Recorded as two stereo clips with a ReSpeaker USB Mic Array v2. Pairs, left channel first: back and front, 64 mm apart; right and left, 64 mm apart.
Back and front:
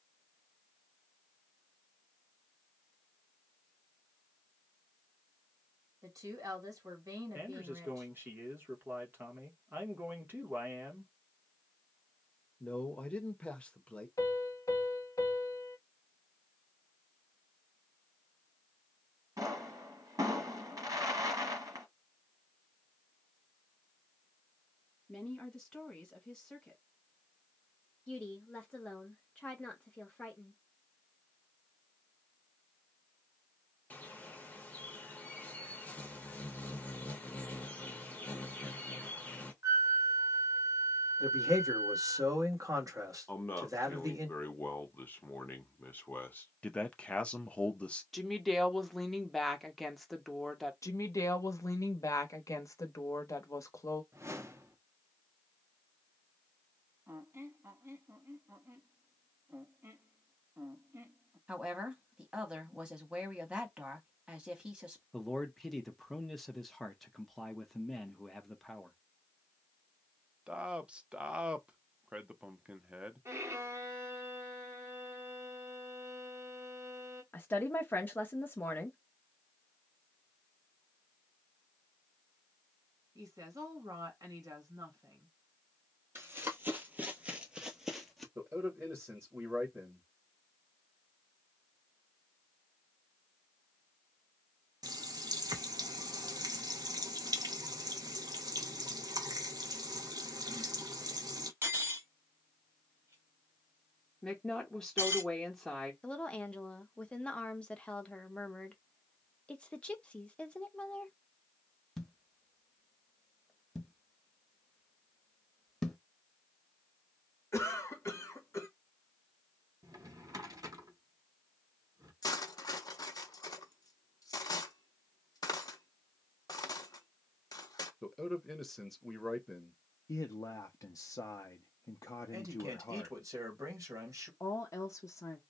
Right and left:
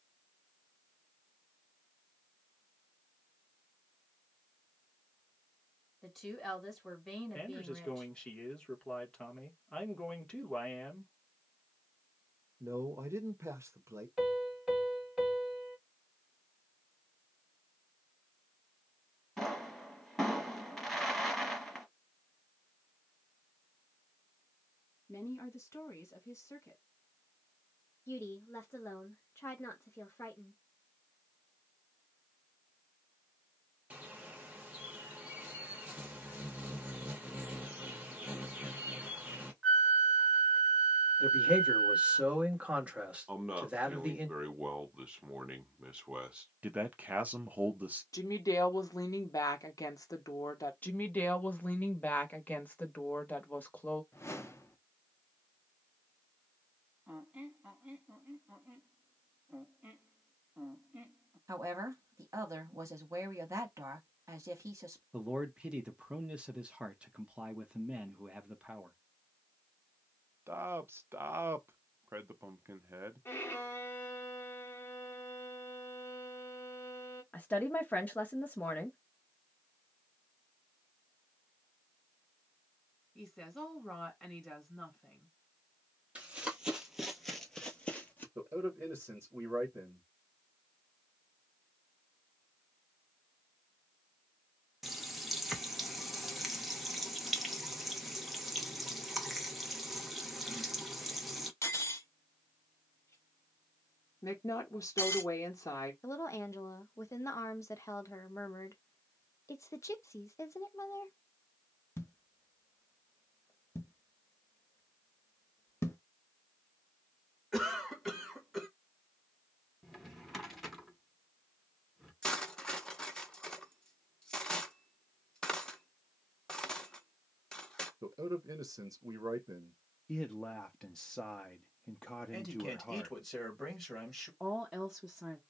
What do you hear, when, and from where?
6.0 s a woman speaking: 5° right, 1.6 m
7.3 s a man speaking: 25° right, 1.0 m
12.6 s a man speaking: 115° left, 0.7 m
14.2 s a piano: 175° left, 1.0 m
19.4 s a pop: 5° right, 1.6 m
25.1 s a woman speaking: 105° right, 1.4 m
28.1 s a woman speaking: 120° right, 0.9 m
33.9 s a bird: 135° left, 0.9 m
39.6 s a flute: 25° left, 1.1 m
41.2 s a man speaking: 25° left, 1.1 m
43.3 s a man speaking: 150° left, 0.8 m
46.6 s a man speaking: 130° left, 0.6 m
48.1 s a woman speaking: 95° right, 0.8 m
50.8 s a woman speaking: 150° right, 0.8 m
54.1 s a whoosh: 45° right, 0.6 m
57.1 s a squeak: 25° left, 1.0 m
61.5 s a woman speaking: 75° left, 1.2 m
65.1 s a man speaking: 105° left, 0.7 m
70.5 s a man speaking: 65° left, 0.6 m
73.2 s a violin: 40° right, 0.7 m
77.3 s a woman speaking: 140° right, 0.7 m
83.2 s a woman speaking: 10° right, 1.7 m
86.2 s running footsteps: 30° left, 1.1 m; by 88.2 s 90° right, 0.9 m
88.3 s a man speaking: 50° left, 1.3 m
94.8 s a running tap: straight ahead, 0.6 m
101.6 s cutlery clinking: 50° right, 0.9 m
104.2 s a woman speaking: 95° right, 0.9 m
106.0 s a woman speaking: 110° right, 0.7 m
112.0 s a thud: 100° right, 0.7 m
117.5 s a cough: 175° right, 1.3 m
119.8 s a drawer: straight ahead, 0.9 m
122.2 s cutlery clinking: 170° right, 0.6 m
128.0 s a man speaking: 95° left, 0.8 m
130.1 s a man speaking: 170° right, 0.5 m
132.3 s a man speaking: 5° right, 1.5 m
134.4 s a woman speaking: 170° left, 0.7 m